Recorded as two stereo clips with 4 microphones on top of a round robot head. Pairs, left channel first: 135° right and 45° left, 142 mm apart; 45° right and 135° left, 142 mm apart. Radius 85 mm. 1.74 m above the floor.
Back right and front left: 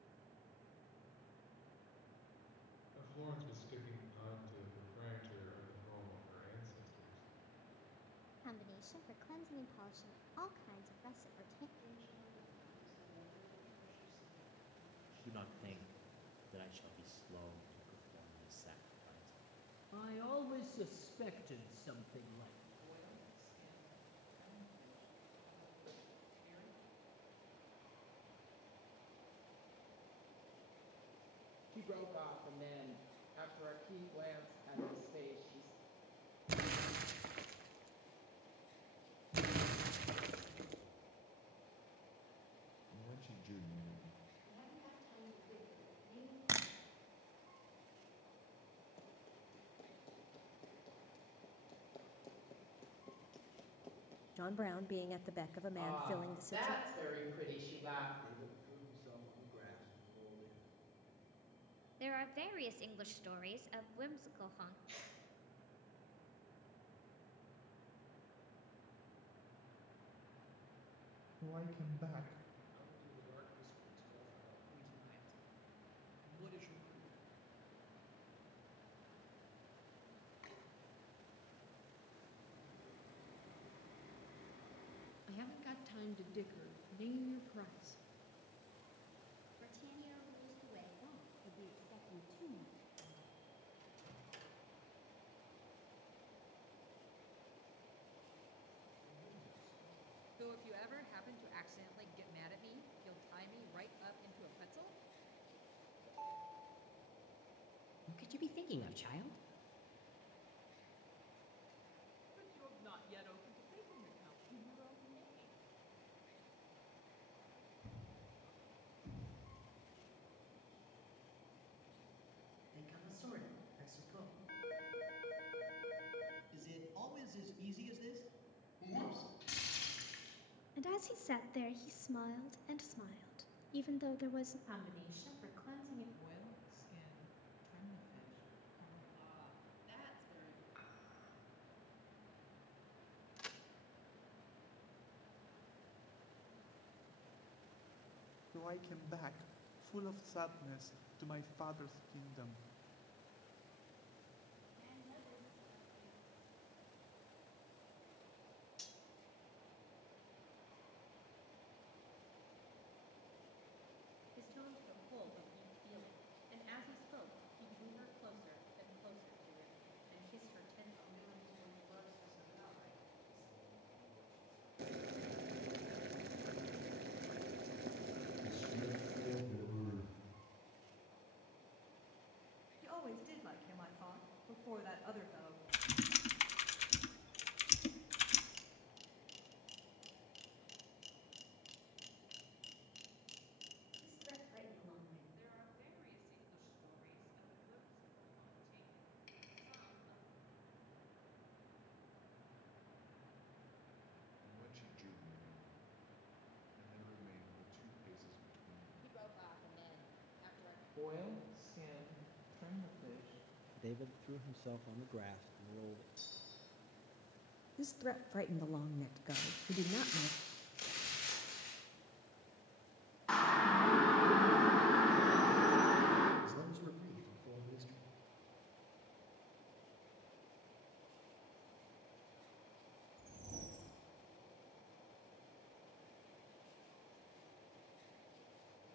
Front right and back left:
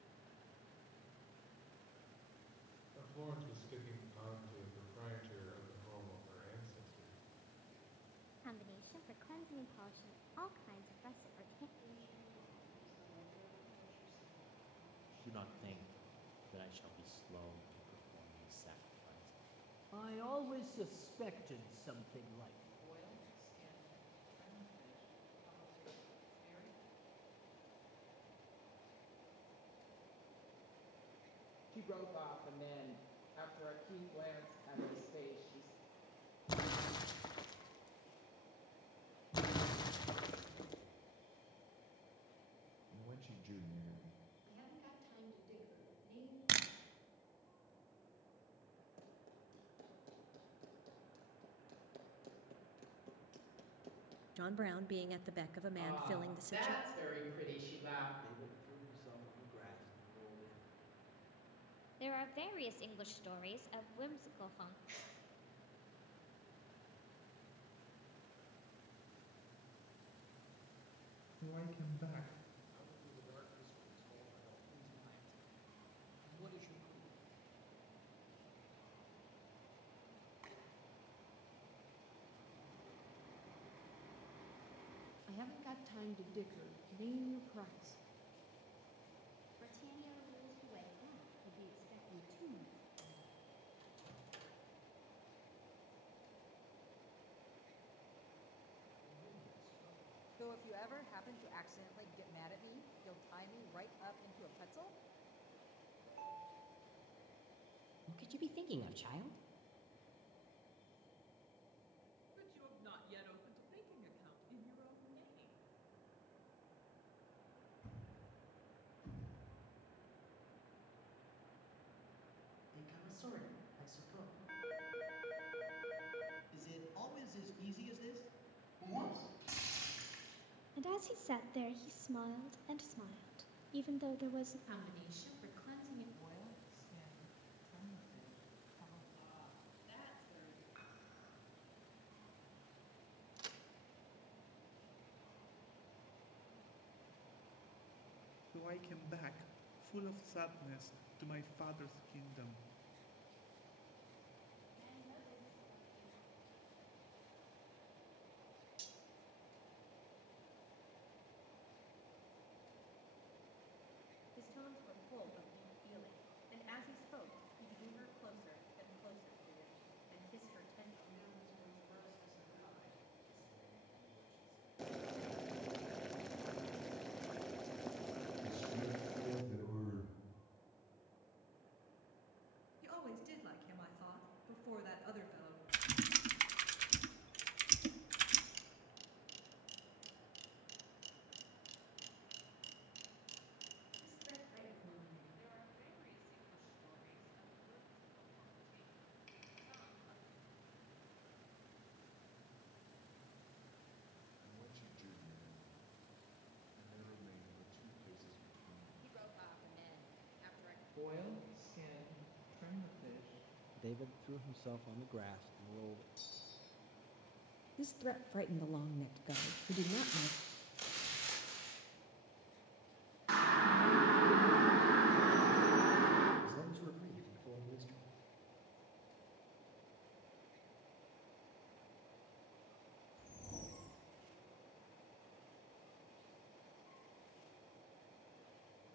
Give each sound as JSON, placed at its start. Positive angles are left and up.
{"t": 3.0, "sound": "a man speaking", "azimuth_deg": -145, "distance_m": 7.5}
{"t": 8.4, "sound": "a woman speaking", "azimuth_deg": -105, "distance_m": 0.5}
{"t": 11.8, "sound": "a woman speaking", "azimuth_deg": 85, "distance_m": 8.5}
{"t": 15.2, "sound": "a man speaking", "azimuth_deg": 85, "distance_m": 1.8}
{"t": 19.9, "sound": "a man speaking", "azimuth_deg": -135, "distance_m": 1.2}
{"t": 22.8, "sound": "a woman speaking", "azimuth_deg": 40, "distance_m": 4.5}
{"t": 25.9, "sound": "a snare drum", "azimuth_deg": 45, "distance_m": 6.0}
{"t": 31.7, "sound": "a woman speaking", "azimuth_deg": 20, "distance_m": 1.8}
{"t": 34.8, "sound": "a whoosh", "azimuth_deg": 150, "distance_m": 1.9}
{"t": 36.5, "sound": "an explosion", "azimuth_deg": 20, "distance_m": 1.0}
{"t": 42.9, "sound": "a man speaking", "azimuth_deg": -175, "distance_m": 1.4}
{"t": 44.5, "sound": "a woman speaking", "azimuth_deg": 155, "distance_m": 9.0}
{"t": 46.5, "sound": "a camera shutter", "azimuth_deg": 115, "distance_m": 0.8}
{"t": 49.0, "sound": "running footsteps", "azimuth_deg": 170, "distance_m": 6.0}
{"t": 54.4, "sound": "a woman speaking", "azimuth_deg": 150, "distance_m": 0.7}
{"t": 55.8, "sound": "a woman speaking", "azimuth_deg": 110, "distance_m": 8.0}
{"t": 58.2, "sound": "a man speaking", "azimuth_deg": 50, "distance_m": 5.0}
{"t": 62.0, "sound": "a woman speaking", "azimuth_deg": 10, "distance_m": 0.9}
{"t": 64.9, "sound": "tearing paper", "azimuth_deg": 100, "distance_m": 7.0}
{"t": 71.4, "sound": "a man speaking", "azimuth_deg": -15, "distance_m": 1.8}
{"t": 72.7, "sound": "a man speaking", "azimuth_deg": 55, "distance_m": 5.5}
{"t": 74.7, "sound": "a man speaking", "azimuth_deg": 75, "distance_m": 3.0}
{"t": 80.4, "sound": "boiling", "azimuth_deg": -150, "distance_m": 8.5}
{"t": 85.3, "sound": "a woman speaking", "azimuth_deg": -155, "distance_m": 2.0}
{"t": 89.6, "sound": "a woman speaking", "azimuth_deg": 60, "distance_m": 3.5}
{"t": 91.0, "sound": "a woman speaking", "azimuth_deg": 165, "distance_m": 1.3}
{"t": 93.0, "sound": "a microwave", "azimuth_deg": 85, "distance_m": 1.6}
{"t": 99.0, "sound": "a man speaking", "azimuth_deg": -160, "distance_m": 8.0}
{"t": 100.4, "sound": "a woman speaking", "azimuth_deg": 30, "distance_m": 1.1}
{"t": 106.1, "sound": "a ringtone", "azimuth_deg": 115, "distance_m": 2.0}
{"t": 108.1, "sound": "a woman speaking", "azimuth_deg": -170, "distance_m": 1.2}
{"t": 112.4, "sound": "a woman speaking", "azimuth_deg": 125, "distance_m": 2.5}
{"t": 117.8, "sound": "a thud", "azimuth_deg": 35, "distance_m": 4.5}
{"t": 122.7, "sound": "a woman speaking", "azimuth_deg": 75, "distance_m": 6.5}
{"t": 124.5, "sound": "a phone ringing", "azimuth_deg": -130, "distance_m": 0.8}
{"t": 126.5, "sound": "a man speaking", "azimuth_deg": 5, "distance_m": 3.5}
{"t": 128.8, "sound": "breaking glass", "azimuth_deg": -150, "distance_m": 4.0}
{"t": 130.8, "sound": "a woman speaking", "azimuth_deg": -165, "distance_m": 1.0}
{"t": 134.7, "sound": "a woman speaking", "azimuth_deg": 120, "distance_m": 3.5}
{"t": 136.2, "sound": "a woman speaking", "azimuth_deg": -125, "distance_m": 2.5}
{"t": 139.2, "sound": "a woman speaking", "azimuth_deg": 10, "distance_m": 4.0}
{"t": 140.8, "sound": "dishes clattering", "azimuth_deg": 135, "distance_m": 10.0}
{"t": 143.4, "sound": "a crack", "azimuth_deg": 145, "distance_m": 0.7}
{"t": 148.5, "sound": "a man speaking", "azimuth_deg": -70, "distance_m": 1.0}
{"t": 154.7, "sound": "a woman speaking", "azimuth_deg": 85, "distance_m": 2.5}
{"t": 158.8, "sound": "cutlery clinking", "azimuth_deg": 135, "distance_m": 0.9}
{"t": 164.4, "sound": "a woman speaking", "azimuth_deg": 30, "distance_m": 3.5}
{"t": 170.9, "sound": "a man speaking", "azimuth_deg": 105, "distance_m": 8.5}
{"t": 174.8, "sound": "boiling", "azimuth_deg": 45, "distance_m": 0.6}
{"t": 178.4, "sound": "a man speaking", "azimuth_deg": -145, "distance_m": 6.0}
{"t": 182.8, "sound": "a woman speaking", "azimuth_deg": 125, "distance_m": 3.5}
{"t": 185.7, "sound": "typing on a keyboard", "azimuth_deg": 175, "distance_m": 0.6}
{"t": 188.5, "sound": "a camera shutter", "azimuth_deg": 130, "distance_m": 1.0}
{"t": 194.0, "sound": "a woman speaking", "azimuth_deg": 125, "distance_m": 8.0}
{"t": 195.4, "sound": "a woman speaking", "azimuth_deg": 60, "distance_m": 6.0}
{"t": 199.3, "sound": "tapping", "azimuth_deg": -130, "distance_m": 3.0}
{"t": 204.4, "sound": "a man speaking", "azimuth_deg": 75, "distance_m": 3.0}
{"t": 209.0, "sound": "a woman speaking", "azimuth_deg": 165, "distance_m": 1.7}
{"t": 211.0, "sound": "a woman speaking", "azimuth_deg": 105, "distance_m": 2.5}
{"t": 213.8, "sound": "a man speaking", "azimuth_deg": 85, "distance_m": 0.5}
{"t": 216.2, "sound": "a bell", "azimuth_deg": -60, "distance_m": 0.8}
{"t": 217.8, "sound": "a woman speaking", "azimuth_deg": -85, "distance_m": 0.7}
{"t": 219.3, "sound": "crumpling", "azimuth_deg": -170, "distance_m": 9.0}
{"t": 223.3, "sound": "a siren", "azimuth_deg": 140, "distance_m": 3.5}
{"t": 226.4, "sound": "a man speaking", "azimuth_deg": 55, "distance_m": 3.0}
{"t": 233.2, "sound": "a whoosh", "azimuth_deg": 10, "distance_m": 4.0}